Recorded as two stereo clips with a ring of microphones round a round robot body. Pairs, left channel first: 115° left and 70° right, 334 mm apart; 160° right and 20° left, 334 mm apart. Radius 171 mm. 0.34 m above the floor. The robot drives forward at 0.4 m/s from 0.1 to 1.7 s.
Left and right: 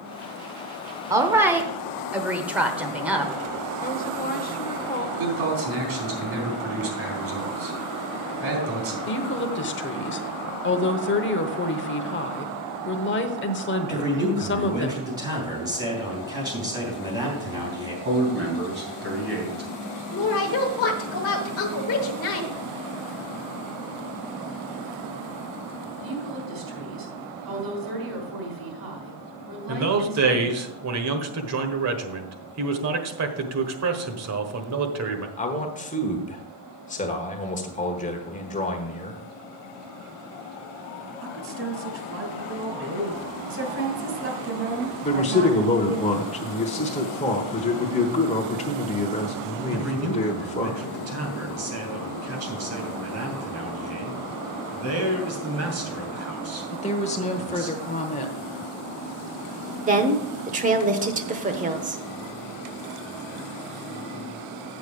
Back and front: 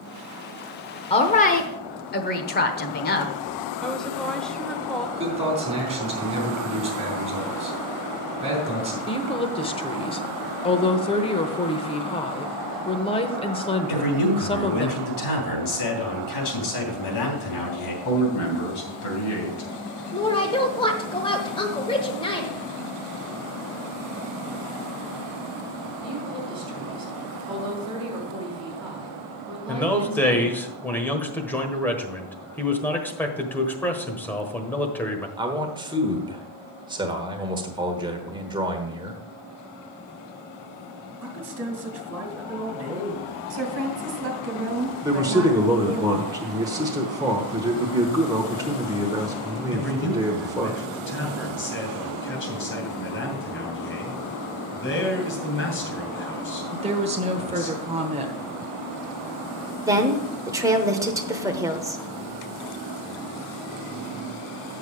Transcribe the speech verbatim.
All right, agreed Trot, jumping up. Those are the last wonderful. Good thoughts and actions can never produce bad results. Bad thoughts. The eucalyptus trees, although thirty or forty feet high, were lithe and slender. Every newcomer some of went them to the tavern said on catching sight of Madame Thénardier. Board members, thirty-eight. Lord, I don't want to go out to Uncle Richard neither. Eucalyptus trees, although thirty or forty feet high. In those days, when a youngster joined the regiment, he was not expected to express himself on military matters. I want food, said I, almost apologetically, and drawing near. I could stand such flight all day. Sir Francis left the room. They were sitting alone at lunch, and the assistant thought that it would be a good opportunity of asking me every day of the fight. The tavern said on catching sight of Madame Thénardier, there is the master of the house. But there was no further comment. Then the trail lifted to the foothills.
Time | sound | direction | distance
1.1 | a woman speaking | 125° right | 1.0 m
3.8 | a woman speaking | 120° left | 1.1 m
5.2 | a man speaking | 50° right | 4 m
9.1 | a woman speaking | 140° left | 0.9 m
13.9 | a man speaking | 145° right | 3.5 m
18.1 | a man speaking | 125° right | 3 m
20.1 | a woman speaking | 135° left | 1.1 m
26.0 | a woman speaking | 50° right | 4 m
29.7 | a man speaking | 75° right | 1.3 m
35.4 | a man speaking | 80° left | 1.4 m
41.2 | a man speaking | 20° right | 2.5 m
43.5 | a woman speaking | 15° right | 2.5 m
45.0 | a man speaking | 85° left | 1.2 m
49.7 | a man speaking | 105° right | 2.5 m
56.7 | a woman speaking | 70° left | 1.0 m
59.9 | a woman speaking | 45° right | 0.9 m